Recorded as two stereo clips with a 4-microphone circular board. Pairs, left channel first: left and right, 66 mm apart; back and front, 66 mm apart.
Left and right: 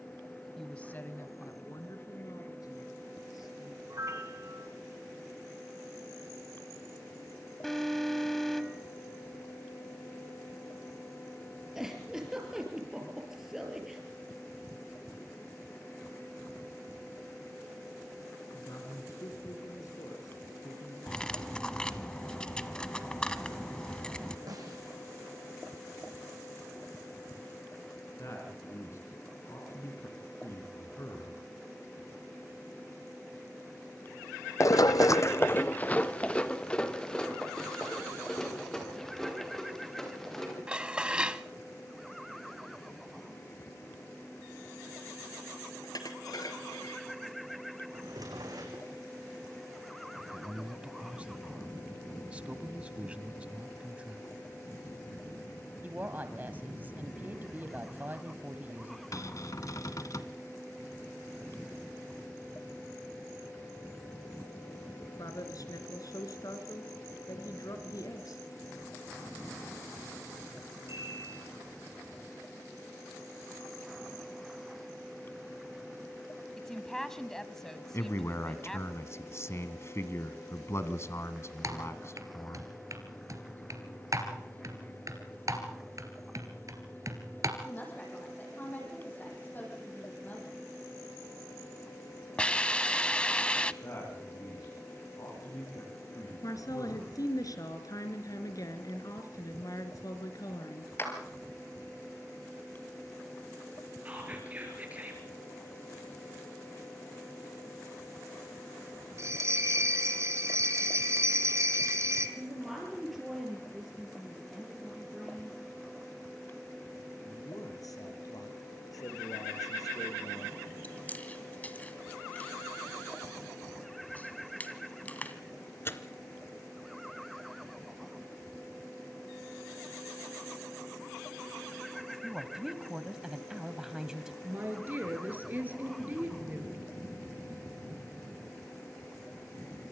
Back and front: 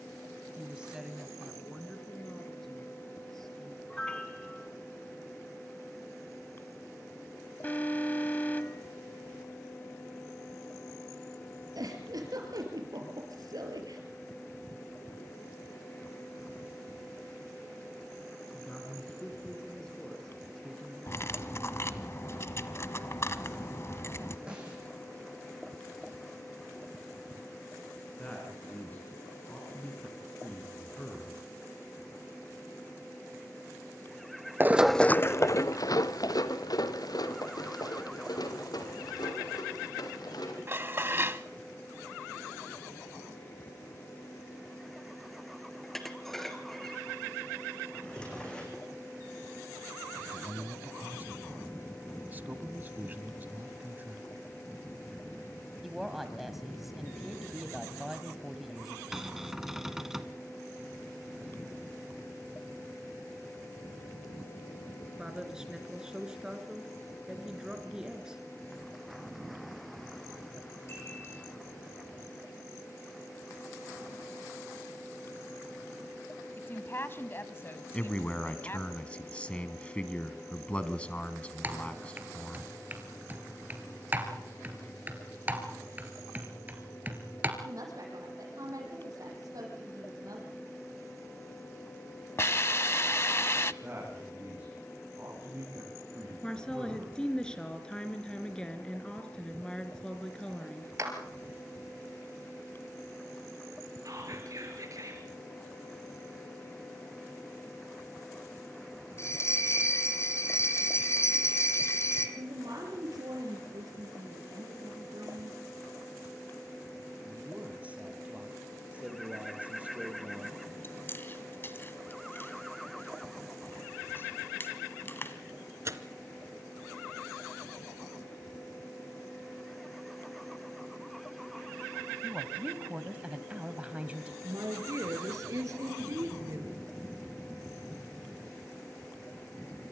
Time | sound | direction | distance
0.6 | a woman speaking | 10° left | 1.1 m
3.9 | a piano | 110° right | 1.7 m
7.6 | an alarm | 170° left | 1.5 m
11.8 | a giggle | 10° right | 4.5 m
18.5 | a man speaking | 105° left | 3 m
21.1 | cutlery clinking | 160° left | 1.1 m
24.5 | a snare drum | 75° right | 6.5 m
28.2 | a man speaking | 120° left | 3 m
34.6 | running footsteps | 55° left | 0.6 m
40.7 | dishes clattering | 25° right | 0.8 m
45.8 | dishes clattering | 95° left | 2.5 m
47.9 | a drawer | 105° right | 5 m
50.3 | a man speaking | 35° right | 1.3 m
55.8 | a woman speaking | 85° right | 1.1 m
59.1 | a cupboard door | 85° left | 1.1 m
65.2 | a woman speaking | 80° left | 2.5 m
70.9 | a chime | 130° right | 7.5 m
76.6 | a woman speaking | 170° left | 1.4 m
77.9 | a man speaking | 115° left | 1.7 m
81.6 | typing on a keyboard | 60° right | 2.5 m
87.6 | a woman speaking | 30° left | 8.5 m
92.4 | a hiss | 155° left | 0.6 m
93.8 | a man speaking | 70° left | 10 m
96.4 | a woman speaking | 105° left | 3 m
101.0 | a clap | 40° left | 3.5 m
104.0 | whispering | 25° right | 4 m
109.2 | a bell | 135° right | 1.7 m
112.4 | a woman speaking | straight ahead | 6 m
117.3 | a man speaking | 70° left | 5 m
120.8 | chewing | 145° left | 2 m
125.8 | tearing paper | 40° left | 1.0 m
132.2 | a woman speaking | 25° right | 1.2 m
134.4 | a woman speaking | 30° right | 4.5 m